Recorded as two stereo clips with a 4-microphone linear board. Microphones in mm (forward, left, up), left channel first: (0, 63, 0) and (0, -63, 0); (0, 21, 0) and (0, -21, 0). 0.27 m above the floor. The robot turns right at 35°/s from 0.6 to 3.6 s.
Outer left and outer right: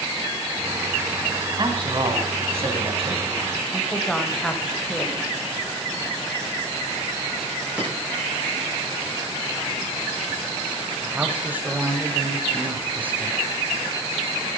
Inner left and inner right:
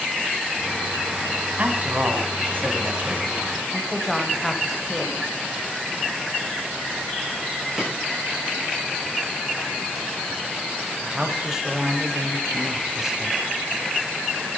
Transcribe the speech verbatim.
After all, said the Duchess, Uncle John has his queries. The house was surrounded and you cannot escape.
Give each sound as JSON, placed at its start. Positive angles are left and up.
{"t": 1.6, "sound": "a man speaking", "azimuth_deg": -130, "distance_m": 2.5}
{"t": 3.7, "sound": "a woman speaking", "side_deg": 5, "distance_m": 1.3}
{"t": 7.8, "sound": "breaking glass", "side_deg": -10, "distance_m": 9.5}
{"t": 11.0, "sound": "a man speaking", "side_deg": -15, "distance_m": 1.0}